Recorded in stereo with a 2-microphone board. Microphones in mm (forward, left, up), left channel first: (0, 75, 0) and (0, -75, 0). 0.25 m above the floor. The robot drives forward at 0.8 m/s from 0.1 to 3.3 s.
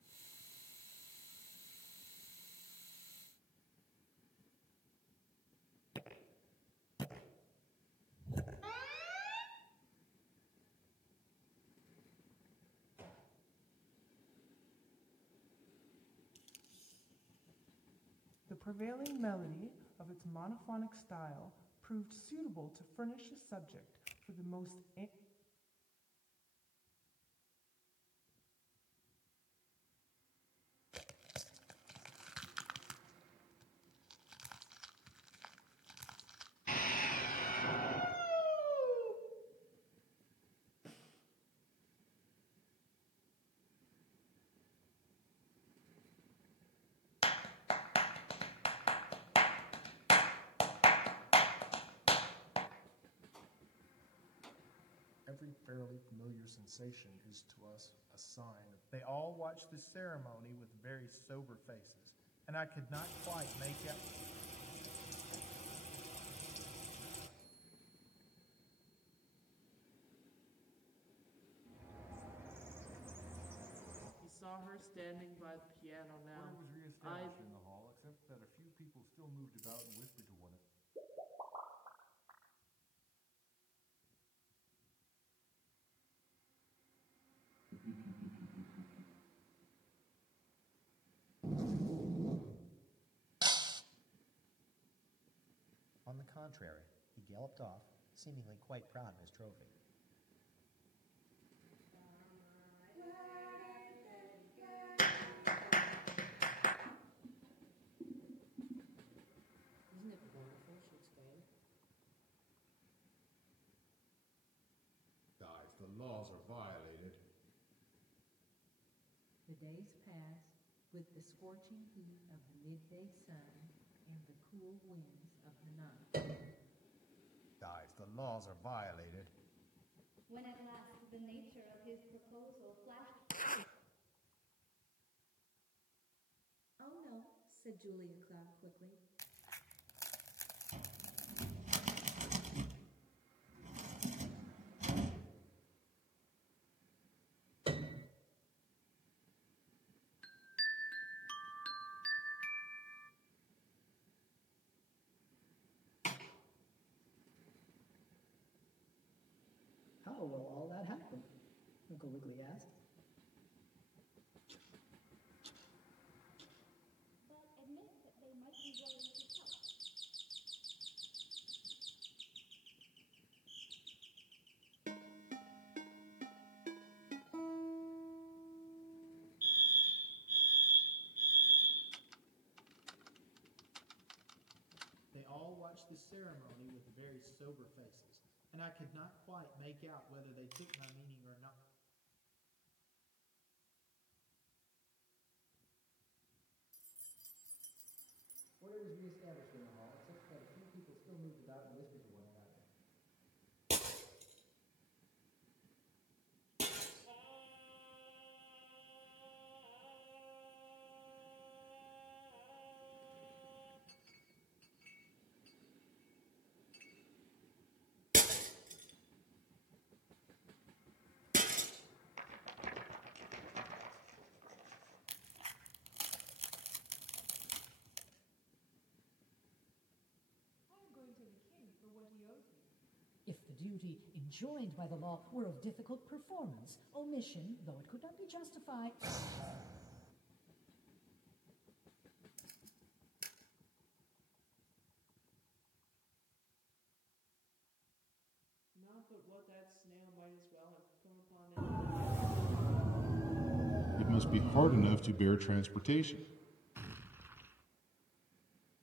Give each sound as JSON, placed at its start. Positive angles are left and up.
{"t": 6.0, "sound": "a clap", "side_deg": 25, "distance_m": 6.0}
{"t": 8.6, "sound": "an alarm", "side_deg": 5, "distance_m": 4.0}
{"t": 13.0, "sound": "a gunshot", "side_deg": -15, "distance_m": 4.0}
{"t": 16.4, "sound": "tape being pulled", "side_deg": 45, "distance_m": 2.5}
{"t": 18.5, "sound": "a woman speaking", "side_deg": 5, "distance_m": 1.4}
{"t": 24.1, "sound": "a finger snap", "side_deg": 45, "distance_m": 1.0}
{"t": 30.9, "sound": "tearing paper", "side_deg": -5, "distance_m": 1.0}
{"t": 36.7, "sound": "a scream", "side_deg": 60, "distance_m": 1.9}
{"t": 40.9, "sound": "a snare drum", "side_deg": 5, "distance_m": 4.0}
{"t": 47.2, "sound": "a clap", "side_deg": 40, "distance_m": 1.0}
{"t": 53.3, "sound": "a gunshot", "side_deg": 0, "distance_m": 1.9}
{"t": 55.3, "sound": "a man speaking", "side_deg": -25, "distance_m": 1.4}
{"t": 58.9, "sound": "a man speaking", "side_deg": 15, "distance_m": 1.2}
{"t": 62.9, "sound": "frying", "side_deg": 45, "distance_m": 2.5}
{"t": 67.4, "sound": "a chime", "side_deg": -85, "distance_m": 7.5}
{"t": 71.7, "sound": "a bird", "side_deg": -15, "distance_m": 4.5}
{"t": 74.2, "sound": "a woman speaking", "side_deg": 0, "distance_m": 4.5}
{"t": 76.3, "sound": "a man speaking", "side_deg": -15, "distance_m": 1.8}
{"t": 79.6, "sound": "a dropped coin", "side_deg": -65, "distance_m": 1.2}
{"t": 81.0, "sound": "a pop", "side_deg": -30, "distance_m": 5.5}
{"t": 87.7, "sound": "laughter", "side_deg": -75, "distance_m": 8.5}
{"t": 91.4, "sound": "a zipper", "side_deg": -25, "distance_m": 7.5}
{"t": 93.4, "sound": "breaking glass", "side_deg": -30, "distance_m": 0.7}
{"t": 96.1, "sound": "a man speaking", "side_deg": -25, "distance_m": 1.1}
{"t": 101.9, "sound": "singing", "side_deg": -80, "distance_m": 3.5}
{"t": 105.0, "sound": "a clap", "side_deg": 60, "distance_m": 2.5}
{"t": 106.8, "sound": "boiling", "side_deg": -25, "distance_m": 7.0}
{"t": 109.9, "sound": "a man speaking", "side_deg": -70, "distance_m": 4.5}
{"t": 115.4, "sound": "a man speaking", "side_deg": -40, "distance_m": 4.0}
{"t": 119.5, "sound": "a woman speaking", "side_deg": -25, "distance_m": 4.0}
{"t": 126.1, "sound": "a piano", "side_deg": -80, "distance_m": 1.8}
{"t": 127.6, "sound": "a man speaking", "side_deg": 20, "distance_m": 1.0}
{"t": 130.3, "sound": "a woman speaking", "side_deg": -65, "distance_m": 6.5}
{"t": 133.3, "sound": "a zipper", "side_deg": 65, "distance_m": 0.6}
{"t": 136.8, "sound": "a woman speaking", "side_deg": -70, "distance_m": 4.0}
{"t": 139.2, "sound": "a crack", "side_deg": 20, "distance_m": 1.1}
{"t": 140.7, "sound": "a cupboard door", "side_deg": -55, "distance_m": 1.7}
{"t": 147.7, "sound": "a piano", "side_deg": -40, "distance_m": 1.0}
{"t": 150.2, "sound": "a chime", "side_deg": 10, "distance_m": 0.9}
{"t": 156.1, "sound": "a snare drum", "side_deg": 55, "distance_m": 2.5}
{"t": 160.0, "sound": "a man speaking", "side_deg": 30, "distance_m": 4.0}
{"t": 164.5, "sound": "ticking", "side_deg": -40, "distance_m": 6.0}
{"t": 167.2, "sound": "a woman speaking", "side_deg": -35, "distance_m": 6.0}
{"t": 168.5, "sound": "a doorbell", "side_deg": 0, "distance_m": 1.7}
{"t": 174.9, "sound": "a ringtone", "side_deg": -60, "distance_m": 1.9}
{"t": 177.3, "sound": "a guitar", "side_deg": 10, "distance_m": 9.0}
{"t": 179.4, "sound": "a fire alarm", "side_deg": -70, "distance_m": 6.0}
{"t": 181.9, "sound": "typing on a keyboard", "side_deg": -5, "distance_m": 0.8}
{"t": 185.1, "sound": "a man speaking", "side_deg": -45, "distance_m": 2.5}
{"t": 190.5, "sound": "chewing", "side_deg": -55, "distance_m": 0.6}
{"t": 196.7, "sound": "keys jangling", "side_deg": 20, "distance_m": 3.0}
{"t": 198.6, "sound": "a man speaking", "side_deg": -30, "distance_m": 8.5}
{"t": 203.7, "sound": "breaking glass", "side_deg": -50, "distance_m": 4.0}
{"t": 207.1, "sound": "singing", "side_deg": -35, "distance_m": 4.0}
{"t": 213.9, "sound": "a clink", "side_deg": 10, "distance_m": 4.5}
{"t": 218.1, "sound": "breaking glass", "side_deg": -60, "distance_m": 2.0}
{"t": 222.2, "sound": "a rattle", "side_deg": -50, "distance_m": 3.0}
{"t": 225.1, "sound": "a crack", "side_deg": -45, "distance_m": 1.4}
{"t": 230.7, "sound": "a woman speaking", "side_deg": 5, "distance_m": 9.5}
{"t": 233.3, "sound": "a man speaking", "side_deg": 30, "distance_m": 1.2}
{"t": 239.0, "sound": "an explosion", "side_deg": -25, "distance_m": 1.0}
{"t": 242.4, "sound": "a camera shutter", "side_deg": -85, "distance_m": 1.3}
{"t": 248.8, "sound": "a woman speaking", "side_deg": -65, "distance_m": 5.5}
{"t": 251.6, "sound": "a siren", "side_deg": -15, "distance_m": 7.5}
{"t": 254.0, "sound": "a man speaking", "side_deg": 50, "distance_m": 1.6}
{"t": 256.8, "sound": "an explosion", "side_deg": -15, "distance_m": 0.7}